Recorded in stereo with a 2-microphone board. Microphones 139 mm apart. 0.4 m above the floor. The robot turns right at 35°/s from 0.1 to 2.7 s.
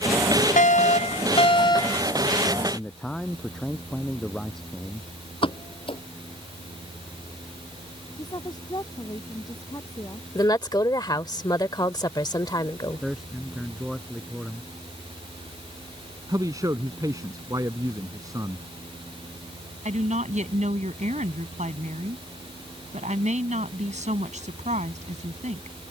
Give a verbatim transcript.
When the time for transplanting the rice came, he suffers dreadfully from dyspepsia. Then let's go to the house Mother called supper some time ago. Thurston turned joyfully toward him. Hubby showed his patience by abusing his son. I do not yet know your errand, replied Mary, but I may not be so much surprised as you think.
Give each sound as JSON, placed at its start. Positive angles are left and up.
{"t": 0.6, "sound": "a fire alarm", "azimuth_deg": 105}
{"t": 2.7, "sound": "a man speaking", "side_deg": 5}
{"t": 5.4, "sound": "a pop", "side_deg": 40}
{"t": 8.2, "sound": "a woman speaking", "side_deg": 30}
{"t": 10.3, "sound": "a woman speaking", "side_deg": 30}
{"t": 13.0, "sound": "a man speaking", "side_deg": 0}
{"t": 16.3, "sound": "a man speaking", "side_deg": -25}
{"t": 19.9, "sound": "a woman speaking", "side_deg": -55}